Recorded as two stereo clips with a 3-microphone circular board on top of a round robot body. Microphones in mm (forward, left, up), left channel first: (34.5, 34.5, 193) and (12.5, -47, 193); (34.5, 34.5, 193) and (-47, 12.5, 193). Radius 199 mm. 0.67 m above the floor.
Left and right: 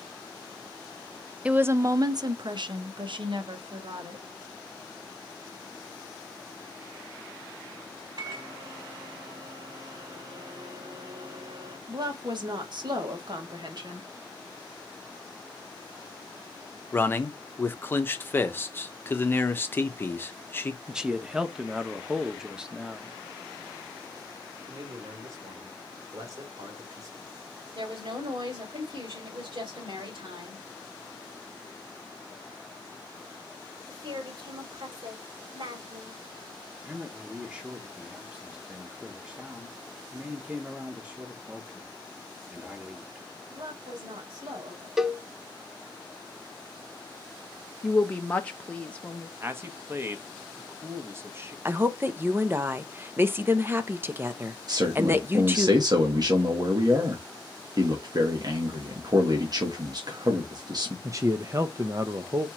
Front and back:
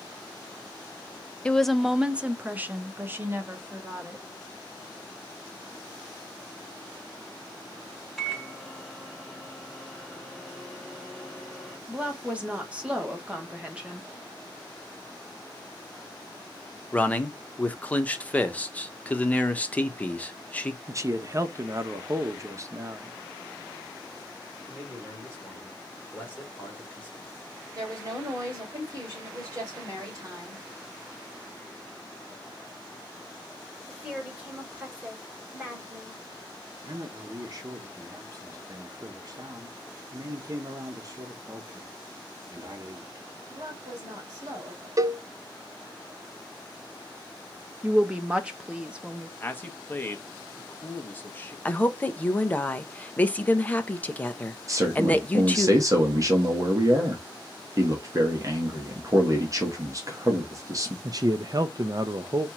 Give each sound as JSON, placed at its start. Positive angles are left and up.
{"t": 1.4, "sound": "a woman speaking", "azimuth_deg": -45, "distance_m": 0.6}
{"t": 8.2, "sound": "a microwave", "azimuth_deg": -75, "distance_m": 1.6}
{"t": 11.9, "sound": "a woman speaking", "azimuth_deg": -90, "distance_m": 1.8}
{"t": 16.9, "sound": "a man speaking", "azimuth_deg": 60, "distance_m": 1.2}
{"t": 20.9, "sound": "a man speaking", "azimuth_deg": 180, "distance_m": 1.1}
{"t": 24.7, "sound": "a man speaking", "azimuth_deg": -70, "distance_m": 2.0}
{"t": 27.8, "sound": "a woman speaking", "azimuth_deg": -120, "distance_m": 2.5}
{"t": 33.9, "sound": "a woman speaking", "azimuth_deg": -90, "distance_m": 3.0}
{"t": 36.9, "sound": "a man speaking", "azimuth_deg": -170, "distance_m": 1.2}
{"t": 43.5, "sound": "a woman speaking", "azimuth_deg": -130, "distance_m": 2.5}
{"t": 45.0, "sound": "a cowbell", "azimuth_deg": 175, "distance_m": 0.6}
{"t": 47.8, "sound": "a woman speaking", "azimuth_deg": 130, "distance_m": 0.9}
{"t": 49.4, "sound": "a man speaking", "azimuth_deg": -50, "distance_m": 1.3}
{"t": 51.6, "sound": "a woman speaking", "azimuth_deg": -50, "distance_m": 1.0}
{"t": 54.7, "sound": "a man speaking", "azimuth_deg": -125, "distance_m": 1.3}
{"t": 61.0, "sound": "a man speaking", "azimuth_deg": -140, "distance_m": 0.7}